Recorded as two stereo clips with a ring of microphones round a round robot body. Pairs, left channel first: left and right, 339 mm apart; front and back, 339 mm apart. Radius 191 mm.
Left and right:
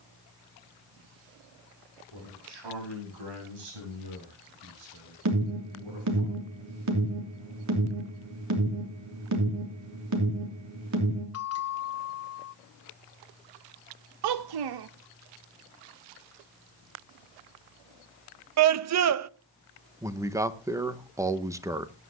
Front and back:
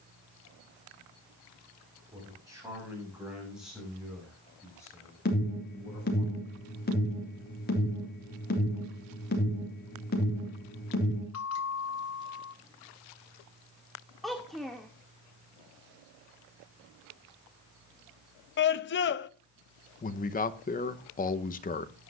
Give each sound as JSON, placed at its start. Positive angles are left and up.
{"t": 2.1, "sound": "a man speaking", "azimuth_deg": -100, "distance_m": 7.5}
{"t": 5.2, "sound": "an alarm", "azimuth_deg": -60, "distance_m": 3.5}
{"t": 11.3, "sound": "a bell", "azimuth_deg": 45, "distance_m": 1.3}
{"t": 14.2, "sound": "a child speaking", "azimuth_deg": -90, "distance_m": 0.6}
{"t": 18.6, "sound": "a scream", "azimuth_deg": -55, "distance_m": 0.6}
{"t": 20.0, "sound": "a man speaking", "azimuth_deg": -20, "distance_m": 0.8}